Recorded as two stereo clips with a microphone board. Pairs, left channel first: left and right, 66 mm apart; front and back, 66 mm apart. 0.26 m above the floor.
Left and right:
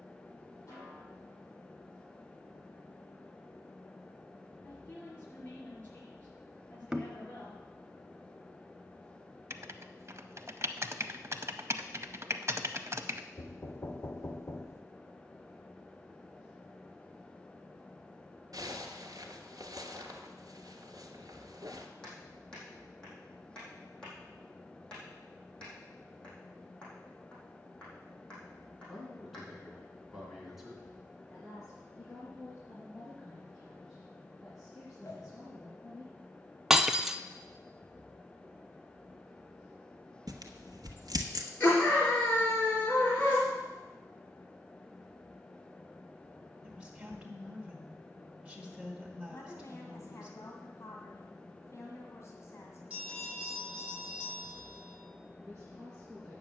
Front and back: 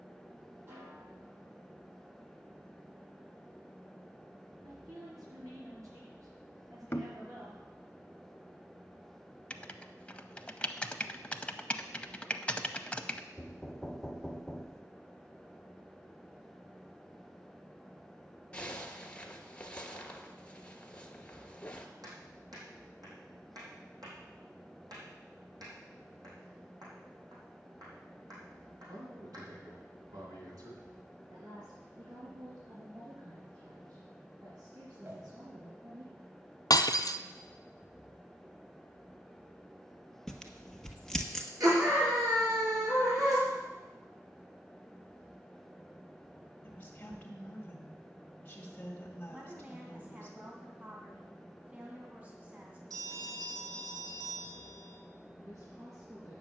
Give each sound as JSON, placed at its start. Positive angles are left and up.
{"t": 0.7, "sound": "a snare drum", "azimuth_deg": 135, "distance_m": 6.5}
{"t": 4.6, "sound": "a woman speaking", "azimuth_deg": 155, "distance_m": 4.5}
{"t": 6.9, "sound": "knocking", "azimuth_deg": -20, "distance_m": 0.7}
{"t": 9.5, "sound": "writing", "azimuth_deg": -70, "distance_m": 0.6}
{"t": 13.4, "sound": "knocking", "azimuth_deg": 85, "distance_m": 0.8}
{"t": 18.5, "sound": "a zipper", "azimuth_deg": -75, "distance_m": 1.3}
{"t": 22.0, "sound": "hammering", "azimuth_deg": 165, "distance_m": 4.0}
{"t": 28.9, "sound": "a man speaking", "azimuth_deg": -175, "distance_m": 3.5}
{"t": 31.3, "sound": "a woman speaking", "azimuth_deg": 180, "distance_m": 3.0}
{"t": 35.0, "sound": "a pop", "azimuth_deg": 135, "distance_m": 4.0}
{"t": 36.7, "sound": "breaking glass", "azimuth_deg": -5, "distance_m": 0.6}
{"t": 40.3, "sound": "tearing paper", "azimuth_deg": -85, "distance_m": 1.0}
{"t": 41.6, "sound": "a scream", "azimuth_deg": 150, "distance_m": 4.0}
{"t": 46.6, "sound": "a woman speaking", "azimuth_deg": -35, "distance_m": 1.6}
{"t": 49.3, "sound": "a woman speaking", "azimuth_deg": 120, "distance_m": 2.5}
{"t": 52.9, "sound": "a bell", "azimuth_deg": -160, "distance_m": 5.5}
{"t": 55.4, "sound": "a woman speaking", "azimuth_deg": -145, "distance_m": 3.5}